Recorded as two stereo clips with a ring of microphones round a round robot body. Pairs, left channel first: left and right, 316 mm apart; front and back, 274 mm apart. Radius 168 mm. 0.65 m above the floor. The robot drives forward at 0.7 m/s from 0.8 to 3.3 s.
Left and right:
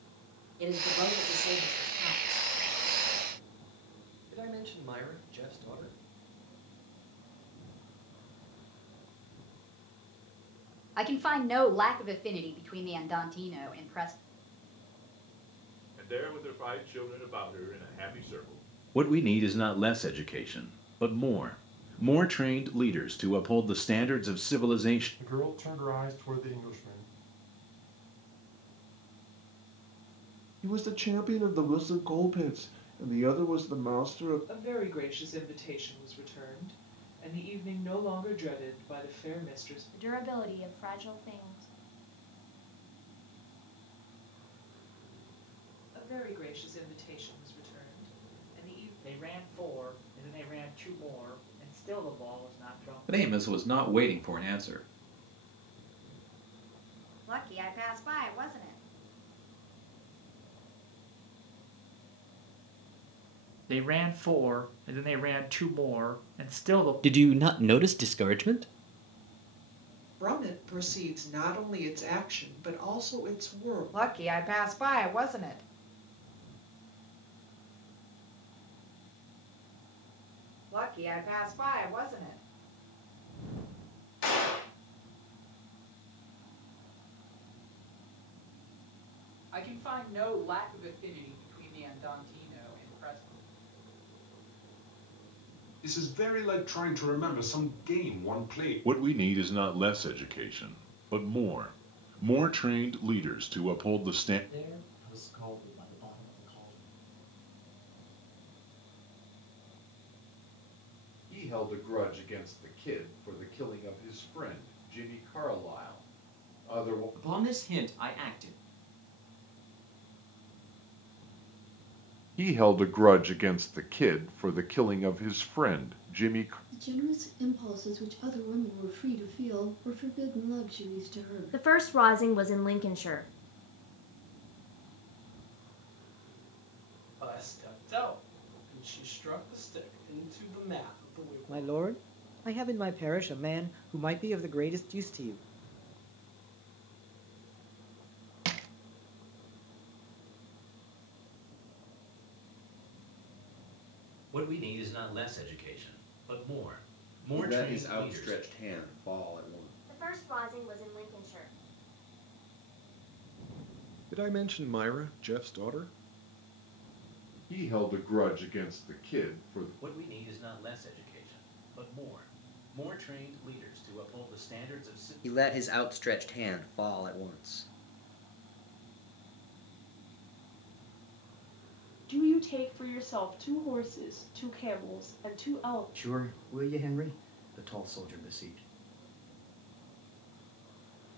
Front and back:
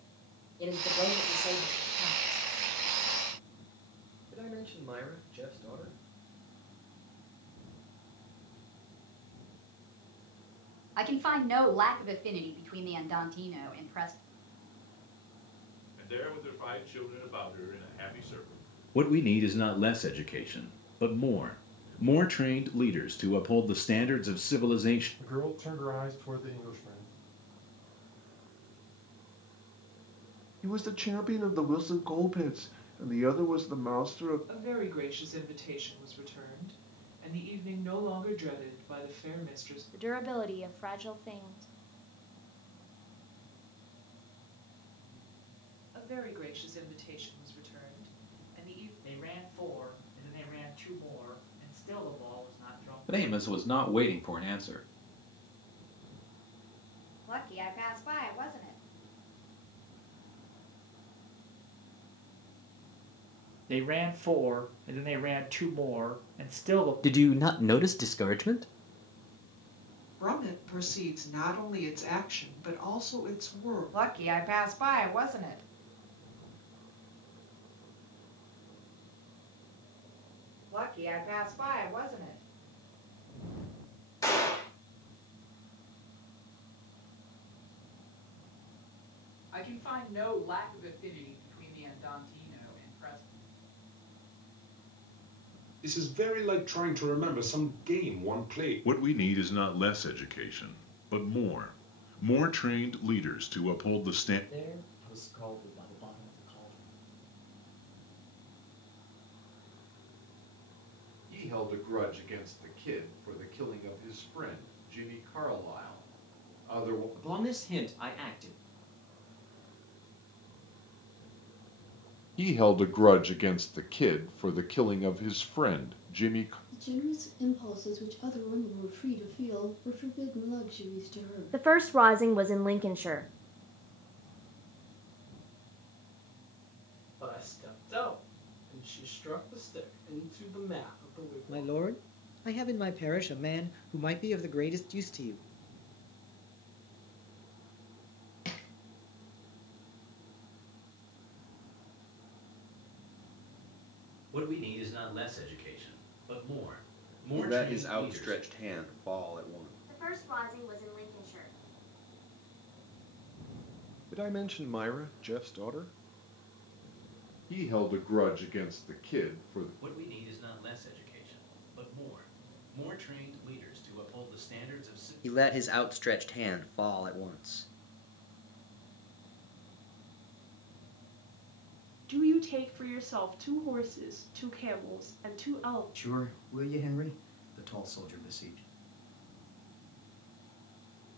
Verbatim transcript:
It is the road that will save us this time. Did I mention Myra, Jeff's daughter? I can find no lack of affinity between the Andantino and Preston. And there with their five children about her in a happy circle. What we need is not less education, but more. More trained leaders to uphold the standards of civilization. The girl turned her eyes toward the Englishman. He was the champion of the Wilson Gold Pits, and the other was the master of... A very gracious invitation was returned, and the evening no longer dreaded by the fair mistress. The durability of fragile things. A very gracious invitation was returned, and the evening... They ran four, and then they ran two more, and still the ball was not thrown. But Amos was not waiting for an answer. Lucky I passed by, wasn't it? They ran four, and then they ran two more, and still the... Did you not notice discouragement? From it proceeds not only its action, but also its work. Lucky I passed by, wasn't it? Lucky I passed by, wasn't it? I can find no lack of affinity between the Andantino and Preston. This is very like trying to remember some game one played. What we need is not less education, but more. More trained leaders to uphold the stand. There, I was scalded by the bottom of the cauldron. He held a grudge against the kid for the killing of his friend, Jimmy Carlisle. Otherwise... Upon this hint, I acted. He held a grudge against the kid for the killing of his friend, Jimmy. The generous impulses which other women were free to feel were forbidden luxuries to her. The first rising was in Lincolnshire. I stepped out, and she struck the stick into the map of the Wick. My lord, I have in my parish a man who might be of the greatest use to you. What we need is not less education, but more. More let his outstretched hand fall at once. The first rising was in Lincolnshire. Did I mention Myra, Jeff's daughter? He held a grudge against the kid for the... What we need is not less education, but more. More trained leaders to uphold the standards of... He let his outstretched hand fall at once. Do you take for yourself two horses, two camels, and two elk? Sure, will you, Henry? The tall soldier besieged.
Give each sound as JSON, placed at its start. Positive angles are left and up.
{"t": 0.6, "sound": "a woman speaking", "azimuth_deg": -75, "distance_m": 2.0}
{"t": 4.3, "sound": "a man speaking", "azimuth_deg": -95, "distance_m": 2.0}
{"t": 11.0, "sound": "a woman speaking", "azimuth_deg": 180, "distance_m": 1.6}
{"t": 16.0, "sound": "a man speaking", "azimuth_deg": -5, "distance_m": 2.5}
{"t": 18.9, "sound": "a man speaking", "azimuth_deg": 5, "distance_m": 0.7}
{"t": 25.2, "sound": "a man speaking", "azimuth_deg": -95, "distance_m": 3.5}
{"t": 30.6, "sound": "a man speaking", "azimuth_deg": -100, "distance_m": 1.0}
{"t": 34.5, "sound": "a woman speaking", "azimuth_deg": 160, "distance_m": 2.5}
{"t": 39.9, "sound": "a woman speaking", "azimuth_deg": 90, "distance_m": 1.4}
{"t": 45.9, "sound": "a woman speaking", "azimuth_deg": 145, "distance_m": 2.5}
{"t": 49.0, "sound": "a man speaking", "azimuth_deg": 5, "distance_m": 2.5}
{"t": 53.1, "sound": "a man speaking", "azimuth_deg": -55, "distance_m": 1.1}
{"t": 57.3, "sound": "a woman speaking", "azimuth_deg": -50, "distance_m": 1.6}
{"t": 63.7, "sound": "a man speaking", "azimuth_deg": -120, "distance_m": 1.1}
{"t": 67.0, "sound": "a man speaking", "azimuth_deg": -60, "distance_m": 0.6}
{"t": 70.2, "sound": "a woman speaking", "azimuth_deg": -30, "distance_m": 2.0}
{"t": 73.9, "sound": "a woman speaking", "azimuth_deg": 180, "distance_m": 1.7}
{"t": 80.7, "sound": "a woman speaking", "azimuth_deg": -135, "distance_m": 2.5}
{"t": 84.2, "sound": "a gunshot", "azimuth_deg": 80, "distance_m": 2.5}
{"t": 89.5, "sound": "a woman speaking", "azimuth_deg": -50, "distance_m": 3.5}
{"t": 95.8, "sound": "a man speaking", "azimuth_deg": 120, "distance_m": 2.5}
{"t": 98.8, "sound": "a man speaking", "azimuth_deg": -20, "distance_m": 0.8}
{"t": 104.5, "sound": "a man speaking", "azimuth_deg": 65, "distance_m": 4.0}
{"t": 111.3, "sound": "a man speaking", "azimuth_deg": 165, "distance_m": 1.9}
{"t": 117.2, "sound": "a man speaking", "azimuth_deg": -90, "distance_m": 1.3}
{"t": 122.4, "sound": "a man speaking", "azimuth_deg": -20, "distance_m": 0.6}
{"t": 126.7, "sound": "a woman speaking", "azimuth_deg": -55, "distance_m": 1.4}
{"t": 131.5, "sound": "a woman speaking", "azimuth_deg": 100, "distance_m": 0.6}
{"t": 137.2, "sound": "a man speaking", "azimuth_deg": -85, "distance_m": 3.5}
{"t": 141.5, "sound": "a man speaking", "azimuth_deg": -10, "distance_m": 0.5}
{"t": 148.4, "sound": "crushing", "azimuth_deg": -65, "distance_m": 0.5}
{"t": 154.3, "sound": "a man speaking", "azimuth_deg": -125, "distance_m": 3.0}
{"t": 157.4, "sound": "a man speaking", "azimuth_deg": 95, "distance_m": 1.2}
{"t": 159.9, "sound": "a woman speaking", "azimuth_deg": -10, "distance_m": 4.0}
{"t": 164.1, "sound": "a man speaking", "azimuth_deg": -90, "distance_m": 0.6}
{"t": 167.5, "sound": "a man speaking", "azimuth_deg": 40, "distance_m": 1.1}
{"t": 169.8, "sound": "a man speaking", "azimuth_deg": -170, "distance_m": 2.5}
{"t": 175.2, "sound": "a man speaking", "azimuth_deg": 40, "distance_m": 0.8}
{"t": 182.1, "sound": "a woman speaking", "azimuth_deg": 160, "distance_m": 1.6}
{"t": 185.9, "sound": "a man speaking", "azimuth_deg": -5, "distance_m": 1.5}